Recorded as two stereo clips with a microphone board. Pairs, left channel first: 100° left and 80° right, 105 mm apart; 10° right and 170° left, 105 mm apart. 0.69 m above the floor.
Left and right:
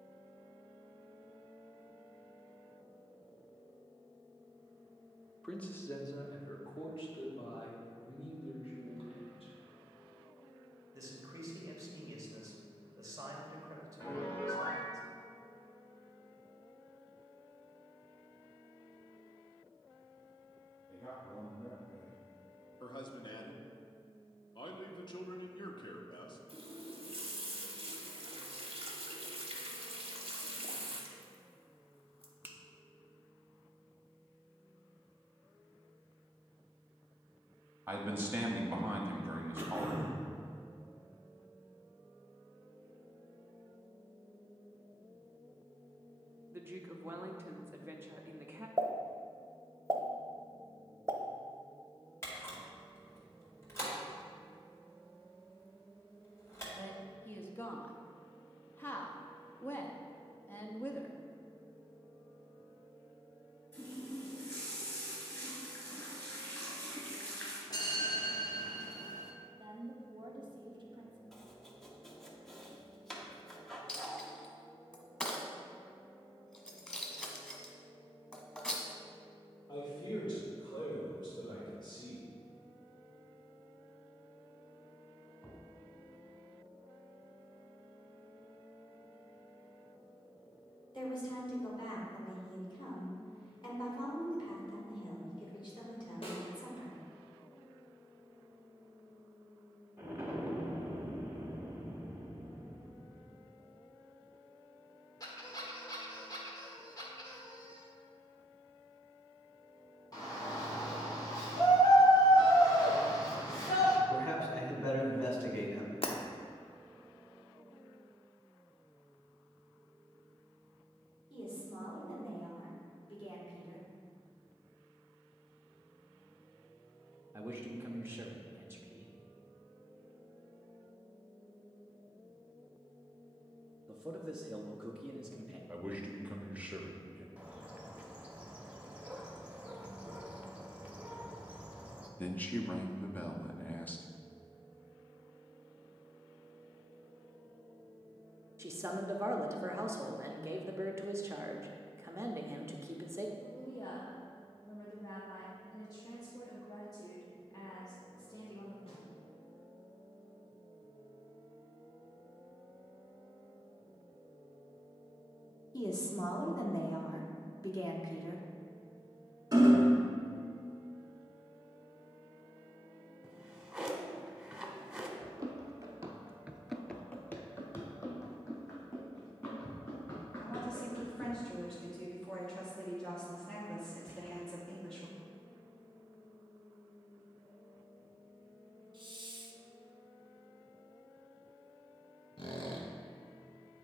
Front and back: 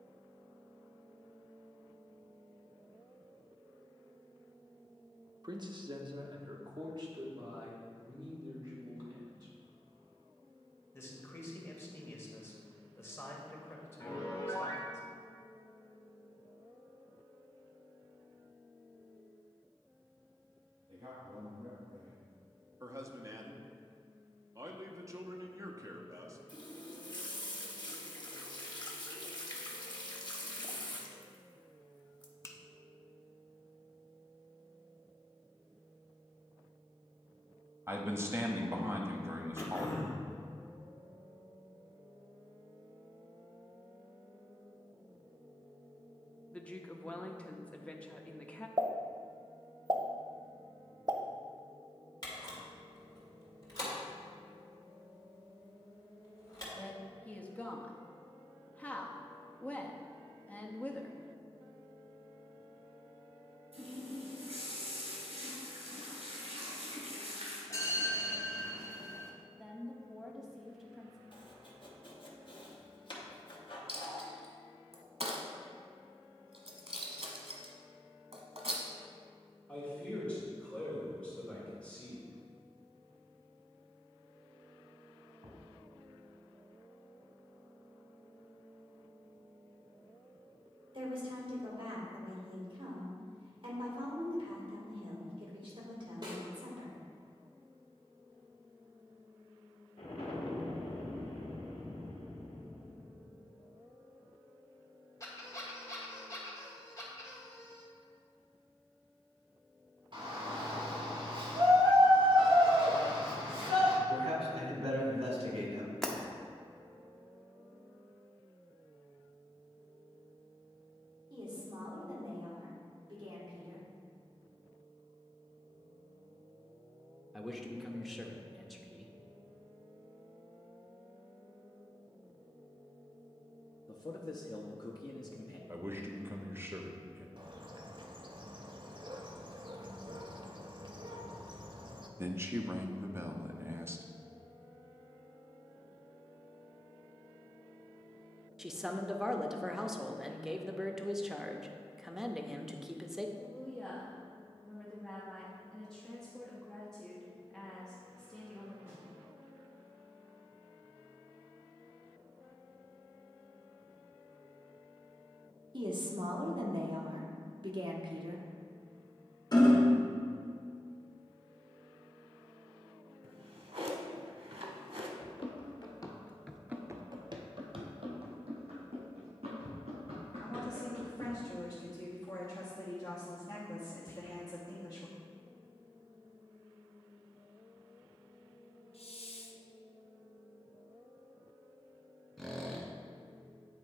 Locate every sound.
5.4 s a man speaking: 175° right, 0.6 m; by 9.5 s 120° left, 3.5 m
10.9 s a man speaking: 60° right, 1.1 m
14.0 s a piano: 35° left, 1.0 m
20.9 s a man speaking: 150° left, 2.0 m
22.8 s a man speaking: 120° left, 0.7 m
26.5 s a running tap: 60° right, 0.9 m
32.4 s a finger snap: 35° right, 0.6 m
37.9 s a man speaking: 135° right, 0.8 m
39.6 s throat clearing: 35° right, 1.0 m
46.5 s a woman speaking: 75° right, 0.5 m
48.8 s a pop: 140° right, 0.6 m
52.2 s a camera shutter: 35° left, 2.0 m
56.8 s a woman speaking: 55° left, 0.7 m
63.7 s a running tap: 165° left, 2.5 m
67.7 s a bell: 45° left, 0.8 m
69.6 s a woman speaking: 95° right, 0.8 m
71.3 s chopping: 15° left, 1.0 m
73.9 s a dropped coin: straight behind, 1.2 m
79.7 s a man speaking: 65° left, 2.5 m
85.4 s a thud: 170° left, 1.5 m
90.9 s a woman speaking: 140° left, 2.5 m
96.2 s a snare drum: 125° left, 2 m
100.0 s an explosion: 15° right, 1.3 m
105.2 s a squeak: 45° left, 1.2 m
110.1 s a shout: 140° left, 2 m
114.1 s a man speaking: 165° left, 1.7 m
116.0 s breaking glass: 75° left, 0.6 m
121.3 s a woman speaking: 130° left, 2.5 m
127.3 s a man speaking: 100° right, 0.6 m
133.9 s a man speaking: 5° right, 0.7 m
135.7 s a man speaking: 140° right, 0.7 m
137.4 s a bird: 155° right, 0.7 m
142.2 s a man speaking: 145° left, 0.6 m
148.6 s a man speaking: 110° right, 0.6 m
153.4 s a woman speaking: 70° left, 0.8 m
158.9 s a snare drum: 100° left, 2.0 m
165.7 s a woman speaking: 140° left, 1.0 m
169.5 s hammering: 45° right, 1.0 m
173.2 s a drawer: 165° right, 0.9 m
175.2 s running footsteps: 30° right, 1.5 m; by 181.4 s 160° left, 5 m
180.4 s a woman speaking: 20° left, 1.1 m
184.1 s whispering: 50° right, 0.5 m
188.9 s a hiss: 35° right, 0.7 m
192.4 s a squeak: 75° left, 1.1 m